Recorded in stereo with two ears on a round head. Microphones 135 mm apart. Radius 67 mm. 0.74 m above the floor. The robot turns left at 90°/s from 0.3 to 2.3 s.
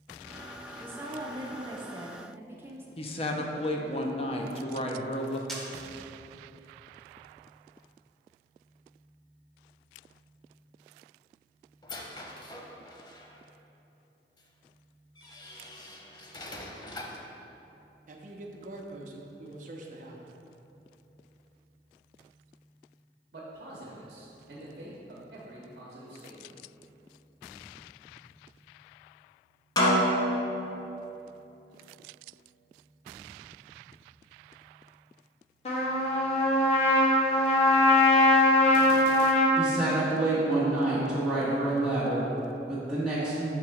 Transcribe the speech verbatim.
He sat up late one night to write a real After you get the goalpost, we will search the house. But positiveness and the fate of every positive statement. He sat up late one night to write her a letter, but the next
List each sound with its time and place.
0.8 s a woman speaking: 20° right, 0.7 m; by 2.9 s 155° right, 0.7 m
3.0 s a woman speaking: 35° left (ahead or behind), 0.6 m
5.5 s a camera shutter: centre (ahead or behind), 0.9 m
11.8 s a squeak: 25° left (ahead or behind), 0.6 m
18.1 s a man speaking: 50° right (ahead or behind), 0.8 m
23.3 s a man speaking: 60° right (ahead or behind), 1.0 m
29.8 s a snare drum: 25° left (ahead or behind), 1.2 m
35.6 s a trumpet: 40° left (ahead or behind), 1.0 m
39.6 s a woman speaking: 5° right (ahead or behind), 1.1 m